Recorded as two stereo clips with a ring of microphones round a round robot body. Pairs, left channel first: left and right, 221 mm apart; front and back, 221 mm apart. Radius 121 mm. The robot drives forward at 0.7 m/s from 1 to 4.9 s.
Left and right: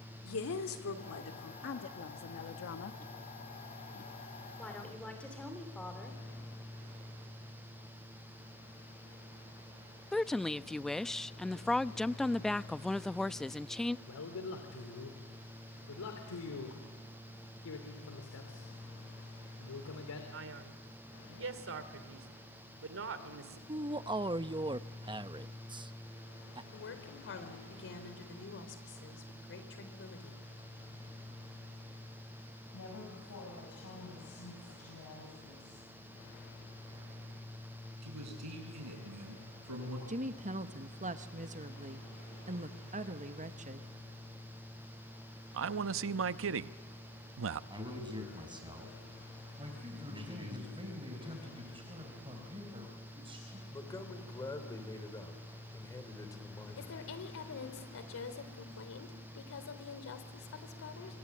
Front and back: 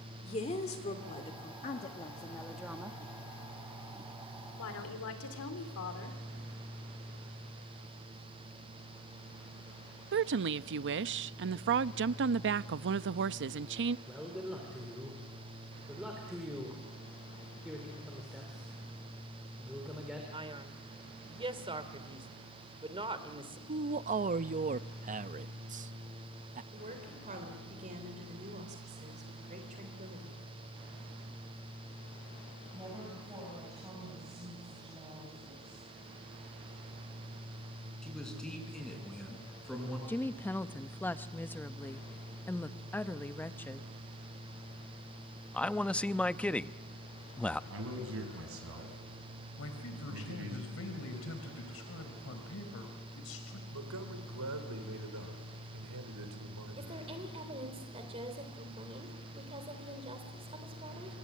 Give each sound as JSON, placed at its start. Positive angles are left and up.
{"t": 0.2, "sound": "a woman speaking", "azimuth_deg": 65, "distance_m": 2.5}
{"t": 1.6, "sound": "a woman speaking", "azimuth_deg": 55, "distance_m": 1.2}
{"t": 4.6, "sound": "a woman speaking", "azimuth_deg": 5, "distance_m": 3.0}
{"t": 10.1, "sound": "a woman speaking", "azimuth_deg": 180, "distance_m": 0.6}
{"t": 14.1, "sound": "a man speaking", "azimuth_deg": 90, "distance_m": 3.0}
{"t": 20.3, "sound": "a man speaking", "azimuth_deg": -115, "distance_m": 2.5}
{"t": 23.7, "sound": "a man speaking", "azimuth_deg": -150, "distance_m": 0.6}
{"t": 26.7, "sound": "a woman speaking", "azimuth_deg": 120, "distance_m": 4.0}
{"t": 32.7, "sound": "a woman speaking", "azimuth_deg": 105, "distance_m": 6.0}
{"t": 38.0, "sound": "a man speaking", "azimuth_deg": -85, "distance_m": 8.0}
{"t": 40.1, "sound": "a woman speaking", "azimuth_deg": -75, "distance_m": 1.1}
{"t": 45.5, "sound": "a man speaking", "azimuth_deg": -85, "distance_m": 0.6}
{"t": 47.7, "sound": "a man speaking", "azimuth_deg": -160, "distance_m": 5.5}
{"t": 49.6, "sound": "a man speaking", "azimuth_deg": -20, "distance_m": 3.5}
{"t": 53.7, "sound": "a man speaking", "azimuth_deg": 165, "distance_m": 3.5}
{"t": 56.8, "sound": "a woman speaking", "azimuth_deg": 110, "distance_m": 3.0}